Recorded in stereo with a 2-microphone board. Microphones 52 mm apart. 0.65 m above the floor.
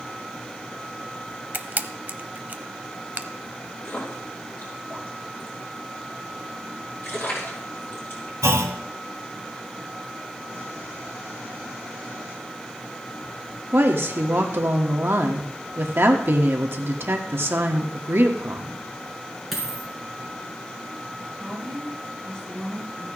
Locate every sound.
1.5 s a camera shutter: 35° right (ahead or behind), 0.5 m
3.8 s a splash: 50° left (ahead or behind), 5.5 m
8.4 s a clunk: 80° right, 1.3 m
13.7 s a woman speaking: 45° right (ahead or behind), 1.1 m
19.5 s a dropped coin: centre (ahead or behind), 3.5 m
21.4 s a woman speaking: 20° left (ahead or behind), 5.5 m